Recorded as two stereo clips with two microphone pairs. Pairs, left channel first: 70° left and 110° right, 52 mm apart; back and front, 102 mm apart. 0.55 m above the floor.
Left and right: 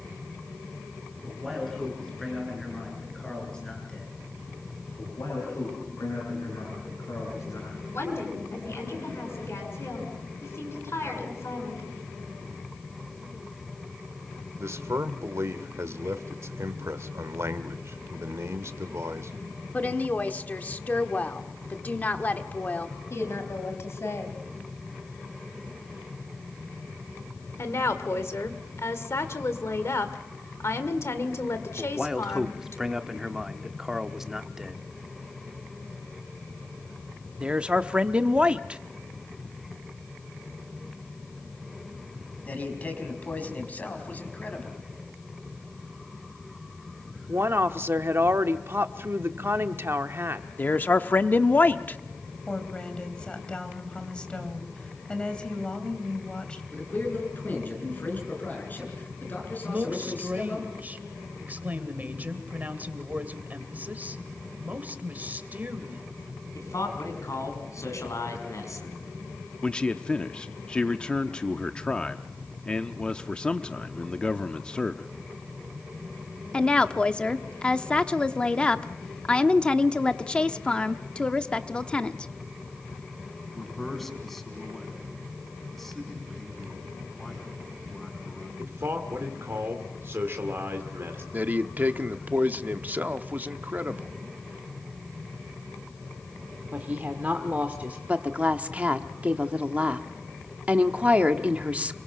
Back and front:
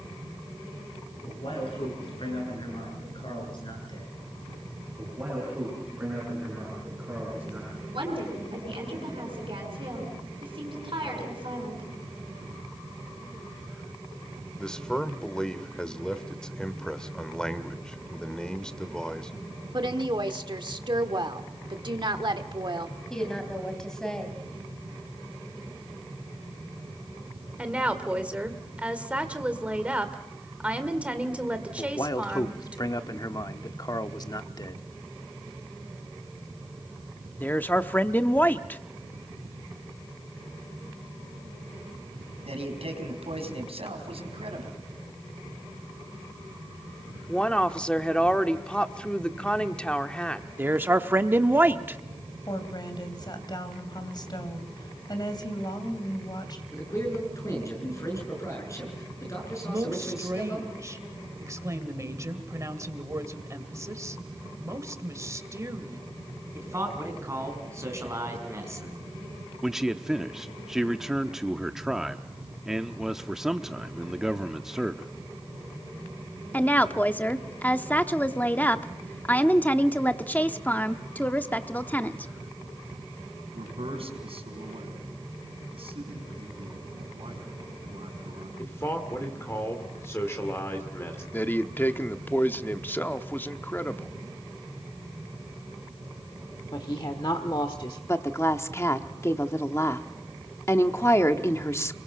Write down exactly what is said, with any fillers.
What wild hope sprang up in her mind that Carl was not dead? What wild hope sprang up in her mind that Carl was not dead? One day, as he entered the house of Gad's Hill, he seemed tired and silent. This firm belief has left its impress on language and the names devised. Put in the oysters, stir well, but do not let it boil. He did not know what to say. And now, Poyser, as Satchel is laid up, I am intending to let the Chase farm... Wild hope sprang up in her mind that Carl was not dead. There's our friend in white. That he had taken the poison himself was incredible. One officer had already popped through the conning tower hat. There's our friend in white. Poor Brandon sat down upon the stone, and as he longingly watched with a clear little twinge of infringed proprietorship, the doctor saw most strange, exclaimed the major, pronouncing the words with emphasis. Most mysterious. He thought what he called socialized medicine. When she had finished, she returned to her tribe, and was for some time in the government service. And now, Poyser, as Satchel is laid up, I am intending to let the Chase farm to a respectable tenant. Reverse the silhouette. The city He thought what he called socialized medicine. That he had taken the poison himself was incredible. But he had not lost his... But the glass cat gave a little laugh and inquired in her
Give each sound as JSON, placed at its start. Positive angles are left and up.
{"t": 1.2, "sound": "a man speaking", "azimuth_deg": 160, "distance_m": 9.5}
{"t": 5.0, "sound": "a man speaking", "azimuth_deg": 80, "distance_m": 8.0}
{"t": 7.9, "sound": "a woman speaking", "azimuth_deg": 40, "distance_m": 6.5}
{"t": 14.6, "sound": "a man speaking", "azimuth_deg": -95, "distance_m": 1.3}
{"t": 19.7, "sound": "a woman speaking", "azimuth_deg": 20, "distance_m": 1.4}
{"t": 23.1, "sound": "a woman speaking", "azimuth_deg": 100, "distance_m": 3.5}
{"t": 27.6, "sound": "a woman speaking", "azimuth_deg": 80, "distance_m": 1.7}
{"t": 31.8, "sound": "a man speaking", "azimuth_deg": 170, "distance_m": 0.9}
{"t": 37.4, "sound": "a man speaking", "azimuth_deg": -140, "distance_m": 0.7}
{"t": 42.5, "sound": "a man speaking", "azimuth_deg": 10, "distance_m": 4.0}
{"t": 47.3, "sound": "a woman speaking", "azimuth_deg": -100, "distance_m": 0.9}
{"t": 50.6, "sound": "a man speaking", "azimuth_deg": 60, "distance_m": 0.8}
{"t": 52.5, "sound": "a woman speaking", "azimuth_deg": 140, "distance_m": 2.5}
{"t": 56.7, "sound": "a man speaking", "azimuth_deg": 125, "distance_m": 6.5}
{"t": 59.6, "sound": "a woman speaking", "azimuth_deg": -55, "distance_m": 2.0}
{"t": 66.5, "sound": "a man speaking", "azimuth_deg": 65, "distance_m": 4.5}
{"t": 69.6, "sound": "a man speaking", "azimuth_deg": 85, "distance_m": 0.6}
{"t": 76.5, "sound": "a woman speaking", "azimuth_deg": 125, "distance_m": 0.7}
{"t": 83.5, "sound": "a man speaking", "azimuth_deg": -15, "distance_m": 5.0}
{"t": 88.6, "sound": "a man speaking", "azimuth_deg": -125, "distance_m": 1.9}
{"t": 91.3, "sound": "a man speaking", "azimuth_deg": -125, "distance_m": 0.7}
{"t": 96.7, "sound": "a woman speaking", "azimuth_deg": -155, "distance_m": 1.3}
{"t": 98.1, "sound": "a woman speaking", "azimuth_deg": -145, "distance_m": 1.0}